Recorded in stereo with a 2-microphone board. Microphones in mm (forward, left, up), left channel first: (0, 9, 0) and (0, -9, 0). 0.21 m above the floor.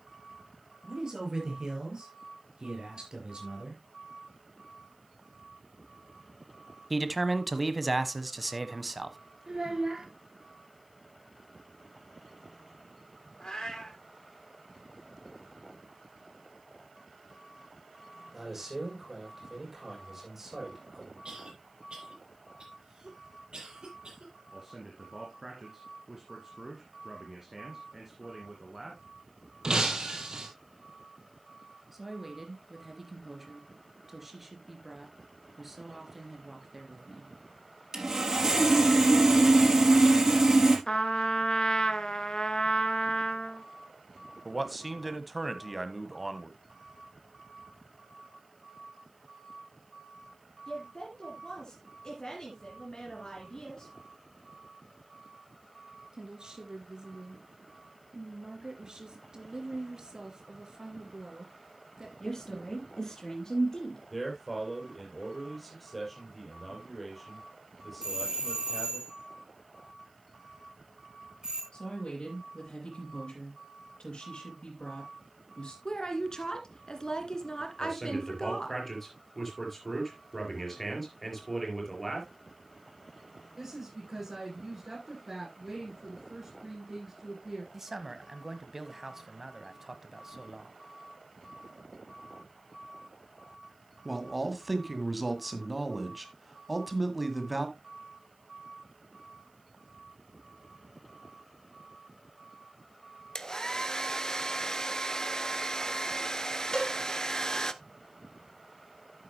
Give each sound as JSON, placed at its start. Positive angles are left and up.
{"t": 0.8, "sound": "a man speaking", "side_deg": -40, "distance_m": 5.5}
{"t": 6.9, "sound": "a man speaking", "side_deg": 0, "distance_m": 1.1}
{"t": 9.5, "sound": "a child speaking", "side_deg": -35, "distance_m": 2.5}
{"t": 13.4, "sound": "a cat meowing", "side_deg": 55, "distance_m": 4.0}
{"t": 18.3, "sound": "a man speaking", "side_deg": -20, "distance_m": 7.5}
{"t": 21.2, "sound": "a cough", "side_deg": -65, "distance_m": 6.5}
{"t": 24.5, "sound": "a man speaking", "side_deg": -15, "distance_m": 2.0}
{"t": 29.6, "sound": "breaking glass", "side_deg": -50, "distance_m": 3.0}
{"t": 31.9, "sound": "a woman speaking", "side_deg": -10, "distance_m": 3.0}
{"t": 37.9, "sound": "sawing", "side_deg": -35, "distance_m": 3.5}
{"t": 40.9, "sound": "a trumpet", "side_deg": 55, "distance_m": 0.8}
{"t": 44.5, "sound": "a man speaking", "side_deg": 0, "distance_m": 1.2}
{"t": 50.7, "sound": "a woman speaking", "side_deg": 50, "distance_m": 2.5}
{"t": 56.1, "sound": "a woman speaking", "side_deg": -50, "distance_m": 3.0}
{"t": 62.2, "sound": "a woman speaking", "side_deg": 35, "distance_m": 4.0}
{"t": 64.1, "sound": "a man speaking", "side_deg": 5, "distance_m": 5.5}
{"t": 68.0, "sound": "a doorbell", "side_deg": -40, "distance_m": 2.5}
{"t": 71.7, "sound": "a woman speaking", "side_deg": 70, "distance_m": 5.5}
{"t": 75.8, "sound": "a woman speaking", "side_deg": 50, "distance_m": 2.0}
{"t": 77.8, "sound": "a man speaking", "side_deg": 15, "distance_m": 5.0}
{"t": 83.5, "sound": "a woman speaking", "side_deg": -15, "distance_m": 7.5}
{"t": 87.7, "sound": "a man speaking", "side_deg": -20, "distance_m": 1.3}
{"t": 94.0, "sound": "a man speaking", "side_deg": -5, "distance_m": 1.8}
{"t": 103.3, "sound": "a hair dryer", "side_deg": 40, "distance_m": 0.5}
{"t": 106.7, "sound": "a cowbell", "side_deg": 50, "distance_m": 4.0}